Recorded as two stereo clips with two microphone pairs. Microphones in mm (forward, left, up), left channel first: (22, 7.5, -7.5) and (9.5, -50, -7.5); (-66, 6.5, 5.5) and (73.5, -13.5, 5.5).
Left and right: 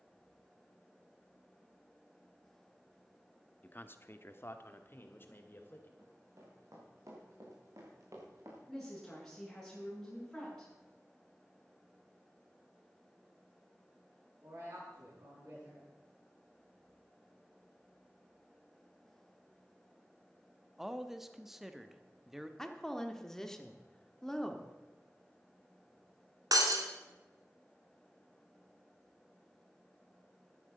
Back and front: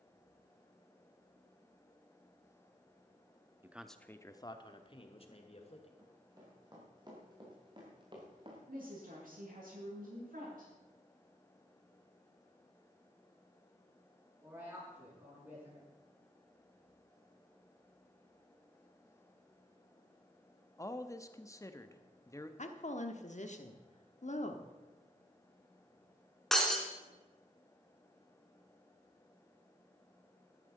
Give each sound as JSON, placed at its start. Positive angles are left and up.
{"t": 3.6, "sound": "a man speaking", "azimuth_deg": 45, "distance_m": 0.7}
{"t": 6.0, "sound": "running footsteps", "azimuth_deg": -70, "distance_m": 6.0}
{"t": 8.7, "sound": "a woman speaking", "azimuth_deg": -5, "distance_m": 8.0}
{"t": 14.4, "sound": "a woman speaking", "azimuth_deg": -80, "distance_m": 7.0}
{"t": 20.8, "sound": "a man speaking", "azimuth_deg": -175, "distance_m": 0.8}
{"t": 22.6, "sound": "a woman speaking", "azimuth_deg": 160, "distance_m": 1.2}
{"t": 26.5, "sound": "breaking glass", "azimuth_deg": -100, "distance_m": 2.0}